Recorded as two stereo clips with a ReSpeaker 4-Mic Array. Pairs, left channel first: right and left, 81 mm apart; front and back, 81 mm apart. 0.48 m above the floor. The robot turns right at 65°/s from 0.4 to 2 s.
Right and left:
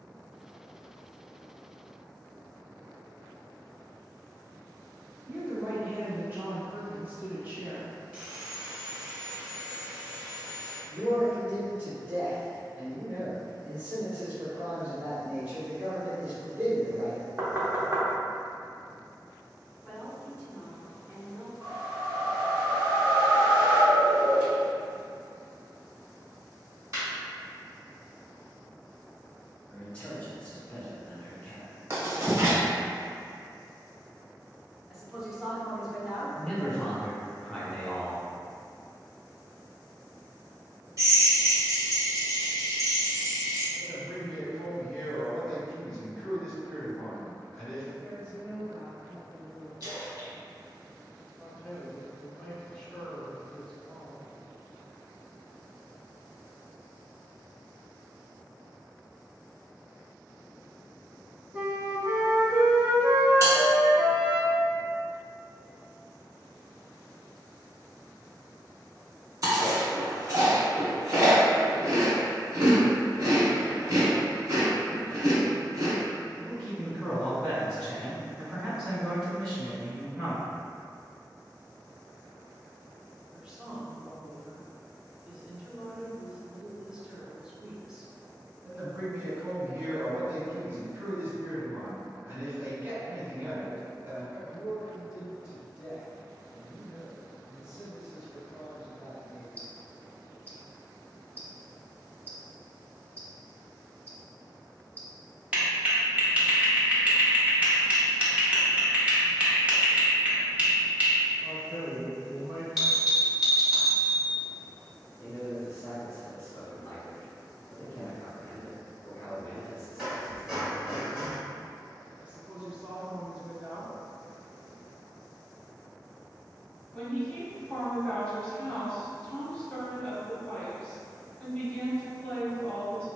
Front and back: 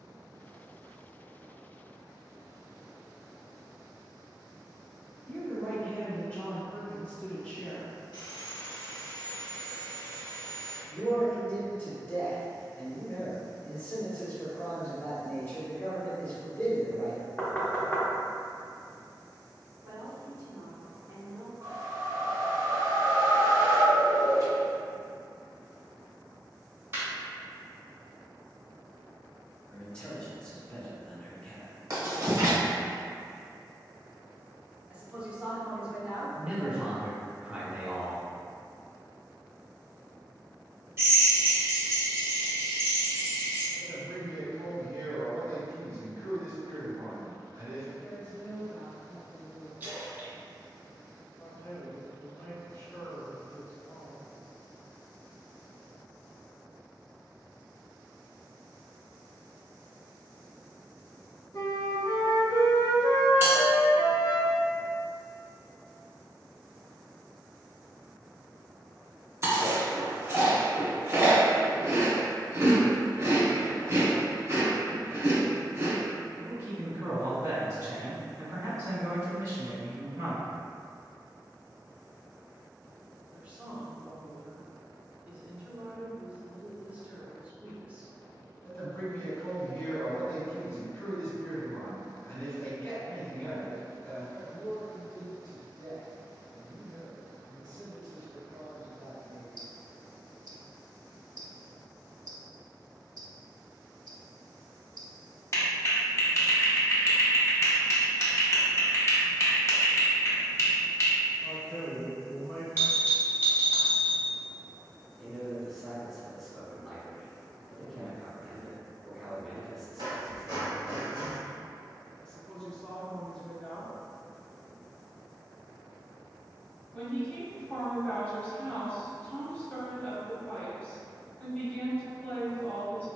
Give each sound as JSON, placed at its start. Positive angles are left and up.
{"t": 5.3, "sound": "a woman speaking", "azimuth_deg": 50, "distance_m": 1.1}
{"t": 8.1, "sound": "sawing", "azimuth_deg": 15, "distance_m": 0.8}
{"t": 10.9, "sound": "a man speaking", "azimuth_deg": 45, "distance_m": 1.6}
{"t": 17.4, "sound": "knocking", "azimuth_deg": 55, "distance_m": 0.7}
{"t": 19.8, "sound": "a woman speaking", "azimuth_deg": 150, "distance_m": 1.8}
{"t": 21.6, "sound": "a whoosh", "azimuth_deg": 155, "distance_m": 1.5}
{"t": 26.9, "sound": "laughter", "azimuth_deg": 130, "distance_m": 1.6}
{"t": 29.7, "sound": "a man speaking", "azimuth_deg": -50, "distance_m": 1.1}
{"t": 31.9, "sound": "writing", "azimuth_deg": 140, "distance_m": 1.1}
{"t": 34.9, "sound": "a woman speaking", "azimuth_deg": 160, "distance_m": 1.0}
{"t": 36.4, "sound": "a man speaking", "azimuth_deg": -145, "distance_m": 0.8}
{"t": 41.0, "sound": "a drill", "azimuth_deg": 130, "distance_m": 0.9}
{"t": 43.8, "sound": "a man speaking", "azimuth_deg": 180, "distance_m": 1.9}
{"t": 48.0, "sound": "a woman speaking", "azimuth_deg": 60, "distance_m": 1.2}
{"t": 49.8, "sound": "a splash", "azimuth_deg": 120, "distance_m": 1.6}
{"t": 51.4, "sound": "a man speaking", "azimuth_deg": -20, "distance_m": 0.8}
{"t": 61.5, "sound": "a flute", "azimuth_deg": 25, "distance_m": 0.6}
{"t": 63.4, "sound": "a bell", "azimuth_deg": 130, "distance_m": 1.8}
{"t": 69.4, "sound": "chewing", "azimuth_deg": 130, "distance_m": 1.2}
{"t": 76.4, "sound": "a man speaking", "azimuth_deg": 175, "distance_m": 2.0}
{"t": 83.3, "sound": "a woman speaking", "azimuth_deg": 150, "distance_m": 0.9}
{"t": 88.6, "sound": "a man speaking", "azimuth_deg": 50, "distance_m": 1.8}
{"t": 94.5, "sound": "a man speaking", "azimuth_deg": 165, "distance_m": 1.9}
{"t": 99.6, "sound": "ticking", "azimuth_deg": -155, "distance_m": 0.6}
{"t": 105.5, "sound": "a clap", "azimuth_deg": 30, "distance_m": 0.7}
{"t": 111.4, "sound": "a man speaking", "azimuth_deg": 35, "distance_m": 1.4}
{"t": 112.8, "sound": "a bell", "azimuth_deg": 5, "distance_m": 1.3}
{"t": 115.2, "sound": "a man speaking", "azimuth_deg": -95, "distance_m": 1.0}
{"t": 120.0, "sound": "a squeak", "azimuth_deg": 170, "distance_m": 1.7}
{"t": 122.2, "sound": "a woman speaking", "azimuth_deg": 55, "distance_m": 0.7}
{"t": 126.9, "sound": "a woman speaking", "azimuth_deg": -35, "distance_m": 1.1}